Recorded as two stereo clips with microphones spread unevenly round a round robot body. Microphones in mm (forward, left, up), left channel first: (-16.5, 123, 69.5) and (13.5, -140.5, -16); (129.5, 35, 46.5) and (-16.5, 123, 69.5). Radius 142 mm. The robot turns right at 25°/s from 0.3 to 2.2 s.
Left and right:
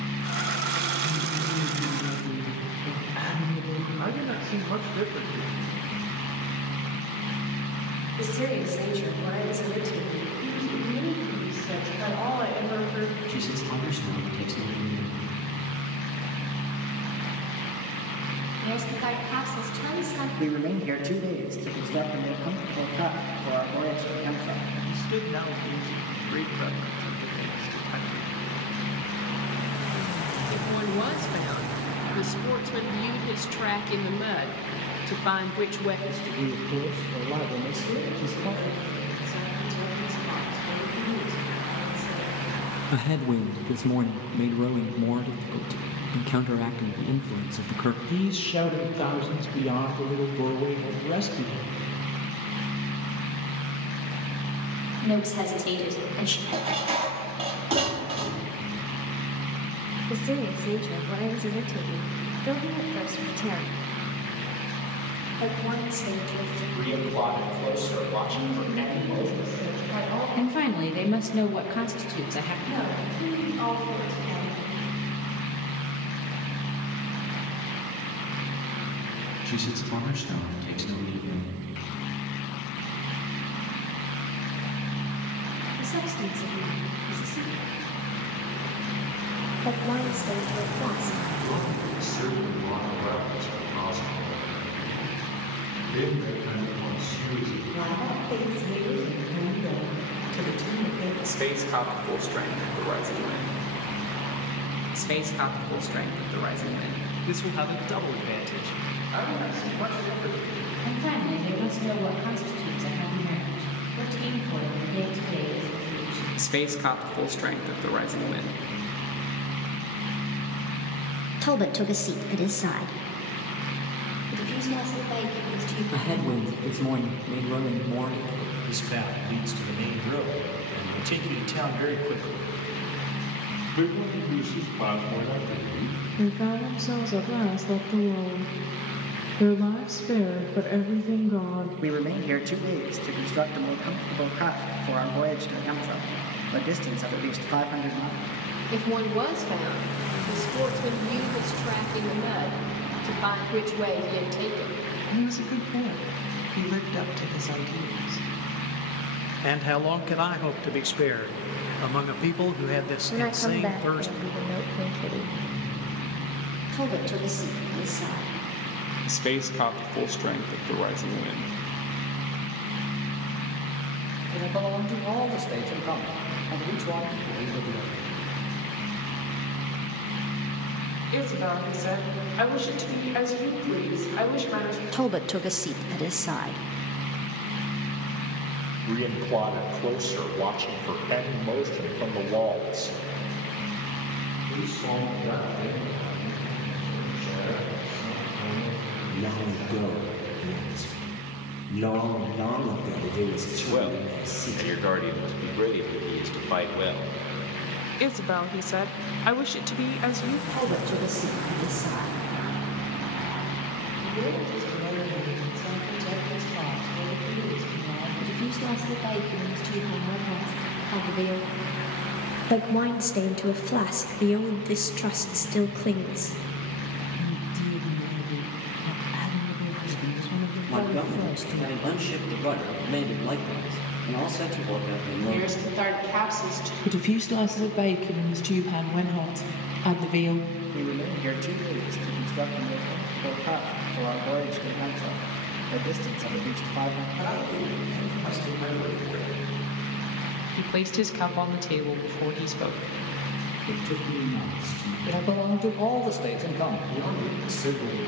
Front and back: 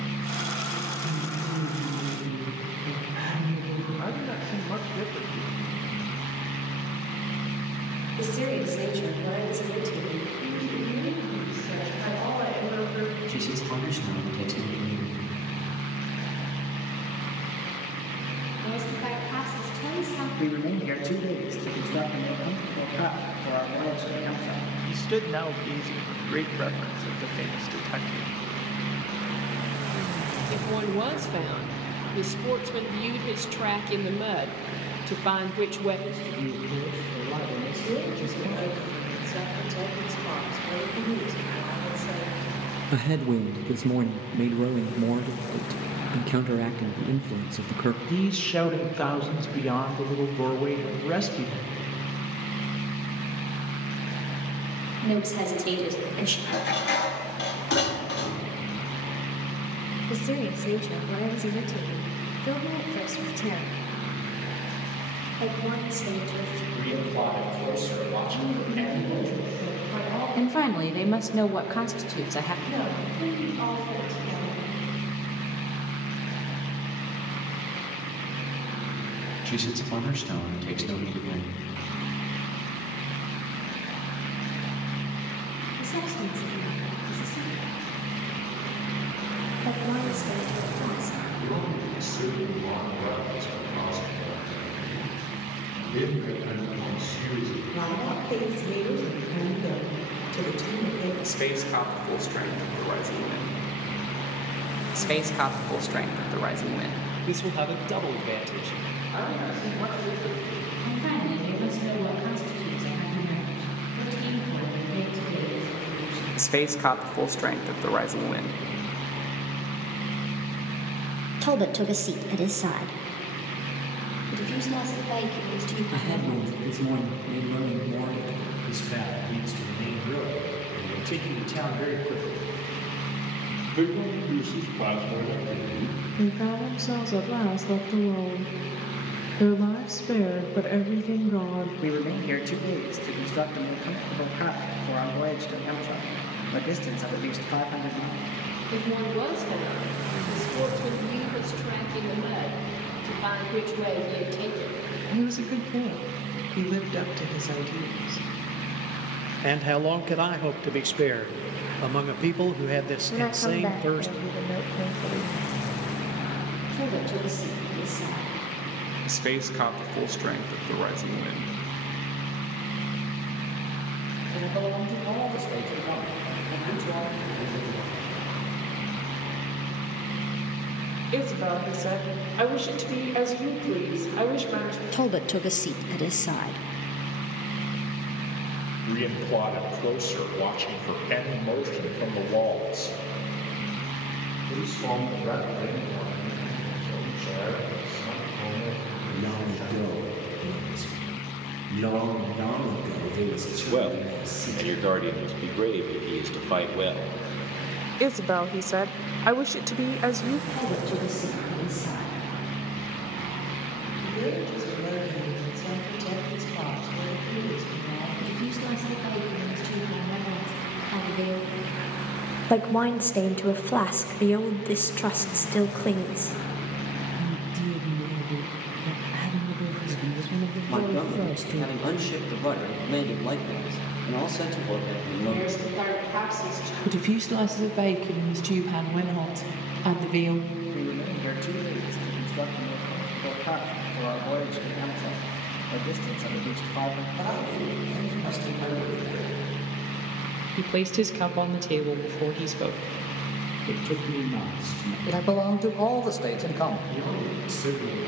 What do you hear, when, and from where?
1.0 s a woman speaking: 150° left, 4 m; by 3.9 s straight behind, 4 m
4.0 s a man speaking: 100° right, 0.8 m
8.2 s a woman speaking: 110° left, 4 m
10.4 s a woman speaking: 170° right, 6.5 m
13.3 s a man speaking: 80° left, 6 m
18.6 s a woman speaking: 105° right, 2 m
20.4 s a man speaking: 30° right, 1.2 m
24.9 s a man speaking: 55° left, 1.1 m
30.5 s a woman speaking: 125° left, 0.7 m
36.1 s a man speaking: 145° right, 0.9 m
37.7 s a woman speaking: 75° left, 4.5 m
42.9 s a man speaking: 125° left, 0.6 m
48.0 s a man speaking: 10° left, 1.0 m
55.0 s a woman speaking: 120° left, 2.5 m
56.5 s dishes clattering: 15° right, 0.9 m
60.1 s a woman speaking: 15° right, 1.3 m
65.4 s a woman speaking: 135° left, 1.9 m
66.7 s a man speaking: 120° left, 5.5 m
68.3 s a woman speaking: 140° right, 3.5 m
70.4 s a woman speaking: 30° left, 1.2 m
72.7 s a woman speaking: 110° left, 4.5 m
79.5 s a man speaking: 55° left, 4 m
85.8 s a woman speaking: 50° right, 1.3 m
89.7 s a woman speaking: 175° right, 1.3 m
91.4 s a man speaking: 125° left, 6 m
97.7 s a woman speaking: 30° left, 4 m
101.2 s a man speaking: 5° right, 2.0 m
104.9 s a man speaking: 50° left, 1.1 m
107.3 s a man speaking: 115° left, 0.9 m
109.1 s a man speaking: 145° right, 4 m
110.8 s a woman speaking: 170° left, 6 m
116.4 s a man speaking: 40° left, 1.0 m
121.4 s a woman speaking: 150° left, 0.8 m
124.3 s a woman speaking: 25° left, 3 m
125.9 s a man speaking: 175° right, 1.9 m
128.6 s a man speaking: 105° right, 2.5 m
133.7 s a man speaking: 115° left, 3 m
136.2 s a woman speaking: 10° right, 0.8 m
141.8 s a man speaking: 45° right, 1.0 m
148.7 s a woman speaking: 150° right, 1.6 m
155.1 s a woman speaking: 115° left, 1.4 m
159.4 s a man speaking: 115° left, 0.6 m
163.1 s a woman speaking: 35° right, 0.6 m
166.7 s a woman speaking: 155° right, 2.5 m
169.1 s a man speaking: 170° left, 0.7 m
174.3 s a man speaking: 165° right, 1.9 m
181.1 s a woman speaking: 100° left, 2.5 m
184.9 s a woman speaking: 10° right, 0.6 m
188.9 s a man speaking: 15° right, 1.4 m
194.5 s a man speaking: 50° left, 6 m
199.1 s a man speaking: 170° left, 1.5 m
203.7 s a man speaking: 95° left, 1.2 m
208.0 s a woman speaking: 70° left, 0.5 m
210.5 s a woman speaking: 100° right, 1.6 m
214.0 s a woman speaking: 20° left, 3.5 m
218.2 s a woman speaking: 175° left, 1.2 m
222.5 s a woman speaking: 30° left, 0.9 m
227.2 s a woman speaking: 100° left, 0.7 m
230.7 s a man speaking: 30° left, 1.8 m
235.3 s a woman speaking: 135° right, 3 m
236.8 s a woman speaking: 170° left, 0.9 m
240.7 s a man speaking: 60° right, 1.3 m
247.2 s a man speaking: 95° left, 5 m
250.6 s a woman speaking: 95° left, 0.8 m
253.7 s a man speaking: 45° left, 1.4 m
255.1 s a man speaking: 20° left, 1.1 m
256.9 s a man speaking: 175° left, 2.5 m